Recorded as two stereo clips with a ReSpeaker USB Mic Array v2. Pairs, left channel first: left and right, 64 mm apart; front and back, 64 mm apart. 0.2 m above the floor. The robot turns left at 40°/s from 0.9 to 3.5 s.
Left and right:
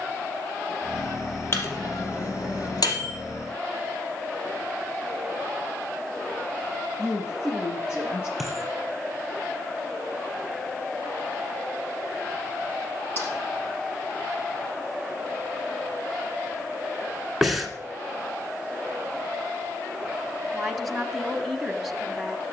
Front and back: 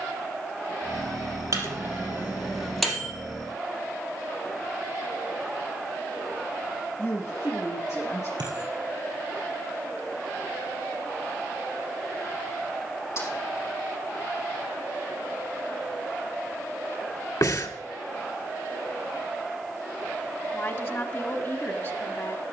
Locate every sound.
1.5 s a microwave: 140° left, 4 m; by 3.1 s 75° left, 4 m
7.0 s a woman speaking: 40° left, 6 m
8.4 s a dropped coin: straight behind, 6 m
13.2 s a snare drum: 40° left, 7.5 m
17.4 s breathing: 5° right, 1.7 m
20.5 s a woman speaking: straight ahead, 1.5 m